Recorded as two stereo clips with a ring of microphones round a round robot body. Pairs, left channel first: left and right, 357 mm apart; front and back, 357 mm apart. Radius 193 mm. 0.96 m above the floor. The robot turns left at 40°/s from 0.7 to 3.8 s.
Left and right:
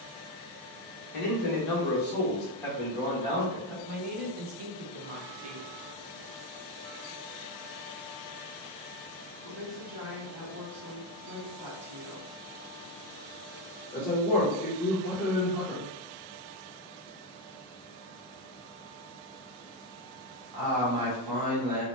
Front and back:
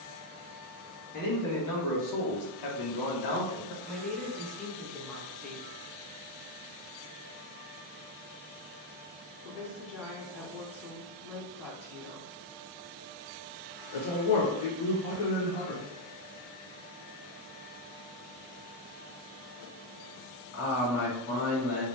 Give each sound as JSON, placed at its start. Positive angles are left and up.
{"t": 1.1, "sound": "a man speaking", "azimuth_deg": 65, "distance_m": 1.0}
{"t": 3.8, "sound": "a man speaking", "azimuth_deg": -90, "distance_m": 0.8}
{"t": 9.4, "sound": "a woman speaking", "azimuth_deg": -45, "distance_m": 1.6}
{"t": 13.9, "sound": "a man speaking", "azimuth_deg": 5, "distance_m": 0.7}
{"t": 20.5, "sound": "a man speaking", "azimuth_deg": -50, "distance_m": 1.5}